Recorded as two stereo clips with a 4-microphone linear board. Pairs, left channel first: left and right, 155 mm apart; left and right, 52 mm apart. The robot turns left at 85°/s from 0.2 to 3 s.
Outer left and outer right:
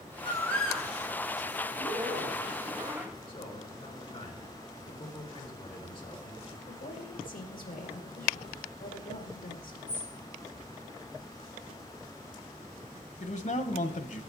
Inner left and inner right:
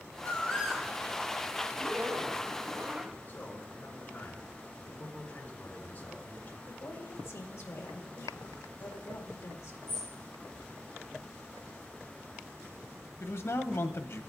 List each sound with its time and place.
0.2 s a bird: 35° left, 1.4 m; by 0.9 s 25° right, 1.4 m
1.7 s a zipper: 55° right, 0.9 m; by 3.2 s 165° right, 0.9 m
3.3 s a man speaking: 40° left (ahead or behind), 4 m
6.7 s a woman speaking: 70° left (ahead or behind), 1.9 m
9.9 s a bird: 5° left (ahead or behind), 3 m
13.2 s a man speaking: 55° left (ahead or behind), 0.8 m